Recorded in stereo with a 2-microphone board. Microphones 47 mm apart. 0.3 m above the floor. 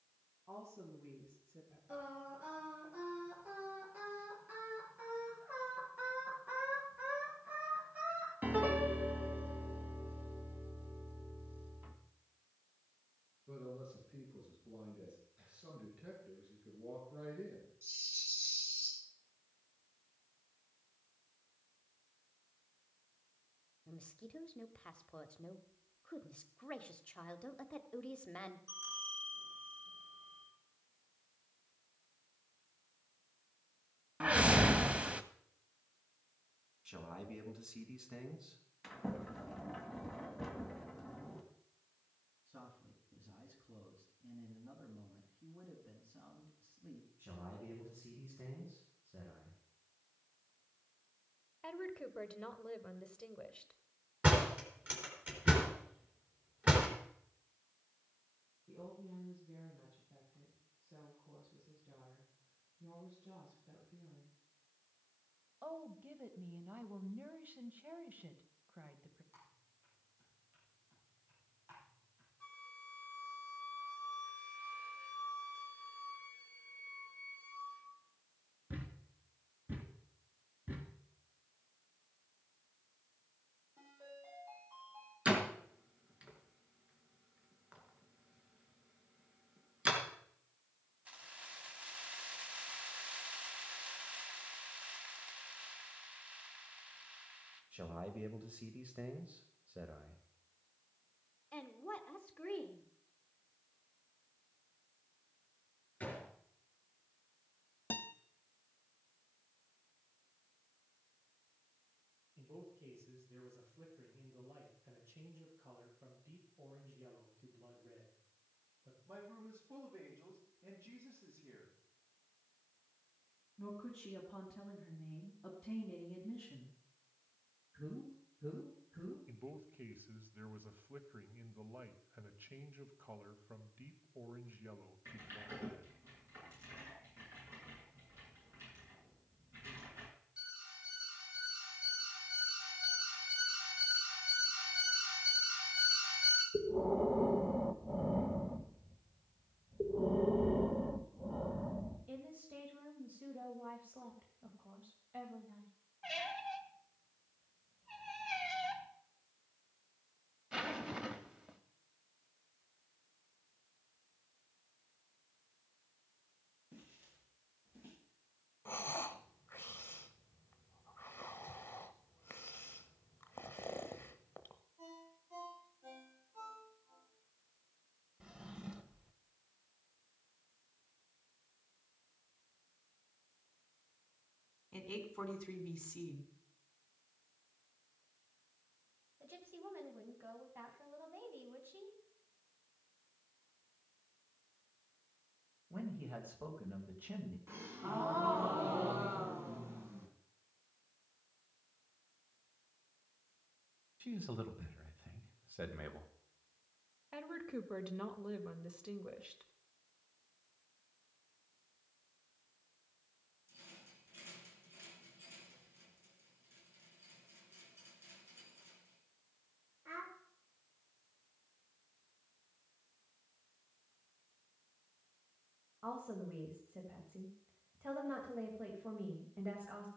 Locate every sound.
0.5 s a woman speaking: 80° right, 6 m
1.9 s singing: 35° right (ahead or behind), 5.5 m
8.4 s a piano: 40° right (ahead or behind), 1.4 m
13.5 s a man speaking: 30° right (ahead or behind), 4 m
17.8 s a rattle: 70° right (ahead or behind), 6 m
23.9 s a woman speaking: 25° left (ahead or behind), 0.9 m
28.7 s a bell: 75° right (ahead or behind), 5 m
34.2 s a whoosh: 25° right (ahead or behind), 0.7 m
36.9 s a man speaking: 15° right (ahead or behind), 2.5 m
38.8 s a sliding door: centre (ahead or behind), 1.9 m
42.5 s a man speaking: 45° right (ahead or behind), 3 m
47.2 s a man speaking: 60° right (ahead or behind), 3.5 m
51.6 s a woman speaking: 25° left (ahead or behind), 1.0 m
54.2 s a door slam: 35° right (ahead or behind), 3.5 m
58.7 s a woman speaking: 50° right (ahead or behind), 7 m
65.6 s a woman speaking: 40° right (ahead or behind), 1.2 m
69.3 s typing on a keyboard: 65° right (ahead or behind), 6 m
72.4 s a flute: 25° left (ahead or behind), 1.6 m
78.7 s a thud: 40° right (ahead or behind), 1.6 m
83.8 s a ringtone: 85° right, 8 m
85.2 s a door slam: 25° right (ahead or behind), 2.5 m
91.0 s keys jangling: 25° right (ahead or behind), 1.7 m
97.7 s a man speaking: 30° right (ahead or behind), 1.1 m
101.5 s a woman speaking: 20° left (ahead or behind), 1.0 m
106.0 s a gunshot: 35° left (ahead or behind), 4.5 m
107.9 s a guitar: 50° left (ahead or behind), 0.6 m
112.4 s a man speaking: 75° right (ahead or behind), 7.5 m
119.1 s a man speaking: 80° right, 8 m
123.6 s a woman speaking: 10° left (ahead or behind), 2 m
127.7 s a man speaking: 60° right (ahead or behind), 4 m
129.3 s a man speaking: 45° right (ahead or behind), 1.2 m
135.1 s typing on a keyboard: 85° right, 9.5 m
140.4 s an alarm: 25° right (ahead or behind), 7.5 m
146.5 s breathing: 5° right (ahead or behind), 0.8 m
152.1 s a woman speaking: 35° right (ahead or behind), 1.8 m
156.0 s a squeak: 5° left (ahead or behind), 1.2 m
160.5 s a zipper: 15° right (ahead or behind), 1.1 m
166.7 s footsteps: 45° right (ahead or behind), 10 m; by 167.9 s 50° right (ahead or behind), 9 m
168.7 s breathing: 60° left (ahead or behind), 0.7 m
174.8 s a ringtone: 60° right (ahead or behind), 9 m
178.2 s a drawer: 20° right (ahead or behind), 0.8 m
184.7 s a woman speaking: 20° left (ahead or behind), 2.5 m
189.2 s a woman speaking: 55° right (ahead or behind), 2.5 m
195.7 s a man speaking: 40° right (ahead or behind), 1.7 m
197.5 s a gasp: 65° right (ahead or behind), 2 m
204.0 s a man speaking: 40° right (ahead or behind), 1.2 m
207.1 s a woman speaking: 20° right (ahead or behind), 1.2 m
213.5 s a rattle: 60° right (ahead or behind), 3.5 m
219.8 s a child speaking: 50° right (ahead or behind), 4 m
225.8 s a woman speaking: 40° right (ahead or behind), 1.8 m